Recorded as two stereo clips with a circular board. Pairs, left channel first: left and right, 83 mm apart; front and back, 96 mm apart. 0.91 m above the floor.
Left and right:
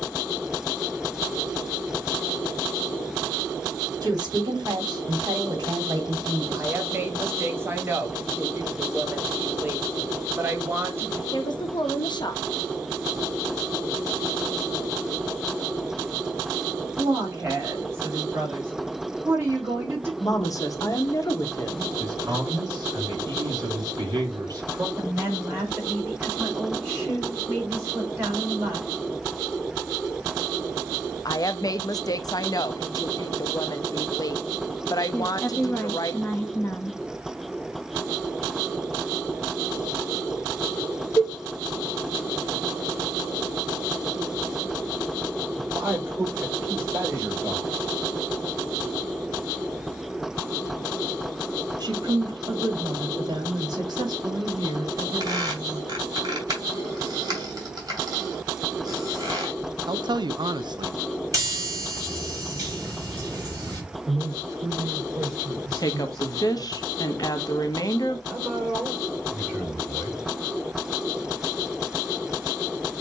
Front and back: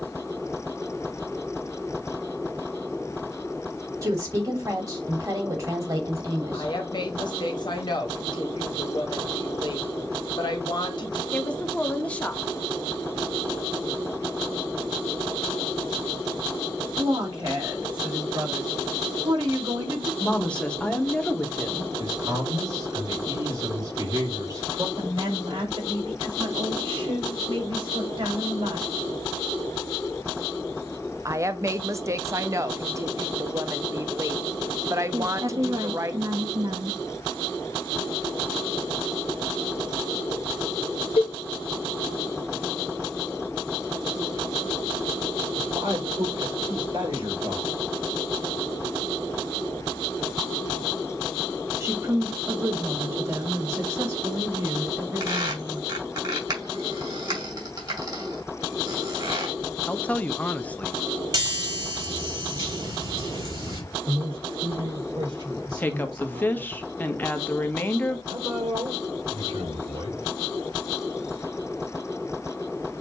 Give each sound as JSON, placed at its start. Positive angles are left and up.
{"t": 4.0, "sound": "a woman speaking", "azimuth_deg": -130, "distance_m": 2.5}
{"t": 6.5, "sound": "a woman speaking", "azimuth_deg": -30, "distance_m": 1.4}
{"t": 11.3, "sound": "a woman speaking", "azimuth_deg": 75, "distance_m": 0.9}
{"t": 17.0, "sound": "a woman speaking", "azimuth_deg": -150, "distance_m": 2.0}
{"t": 20.2, "sound": "a woman speaking", "azimuth_deg": 75, "distance_m": 1.1}
{"t": 22.0, "sound": "a man speaking", "azimuth_deg": -130, "distance_m": 3.5}
{"t": 25.0, "sound": "a woman speaking", "azimuth_deg": -150, "distance_m": 3.5}
{"t": 31.2, "sound": "a woman speaking", "azimuth_deg": 125, "distance_m": 0.5}
{"t": 35.1, "sound": "a woman speaking", "azimuth_deg": 155, "distance_m": 0.7}
{"t": 41.2, "sound": "a cowbell", "azimuth_deg": 25, "distance_m": 1.4}
{"t": 45.5, "sound": "a man speaking", "azimuth_deg": -150, "distance_m": 3.5}
{"t": 51.8, "sound": "a woman speaking", "azimuth_deg": -125, "distance_m": 2.5}
{"t": 55.2, "sound": "a squeak", "azimuth_deg": -130, "distance_m": 2.5}
{"t": 59.9, "sound": "a man speaking", "azimuth_deg": -75, "distance_m": 0.5}
{"t": 61.3, "sound": "a chime", "azimuth_deg": -140, "distance_m": 3.5}
{"t": 64.0, "sound": "a man speaking", "azimuth_deg": -145, "distance_m": 4.0}
{"t": 65.8, "sound": "a woman speaking", "azimuth_deg": 65, "distance_m": 0.9}
{"t": 68.3, "sound": "a man speaking", "azimuth_deg": -155, "distance_m": 3.0}